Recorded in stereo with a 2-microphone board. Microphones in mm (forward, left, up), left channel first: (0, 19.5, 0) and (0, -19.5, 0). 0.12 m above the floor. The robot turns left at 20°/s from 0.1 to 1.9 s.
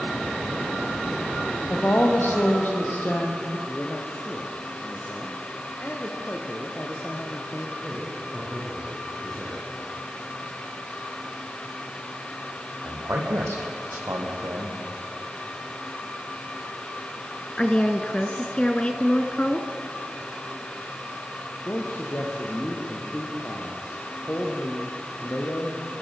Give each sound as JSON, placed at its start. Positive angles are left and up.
{"t": 1.7, "sound": "a woman speaking", "side_deg": 60, "distance_m": 4.5}
{"t": 3.7, "sound": "a man speaking", "side_deg": 50, "distance_m": 2.5}
{"t": 7.8, "sound": "a man speaking", "side_deg": 20, "distance_m": 7.5}
{"t": 12.8, "sound": "a man speaking", "side_deg": -70, "distance_m": 6.0}
{"t": 17.6, "sound": "a woman speaking", "side_deg": 25, "distance_m": 1.5}
{"t": 21.6, "sound": "a man speaking", "side_deg": 65, "distance_m": 4.0}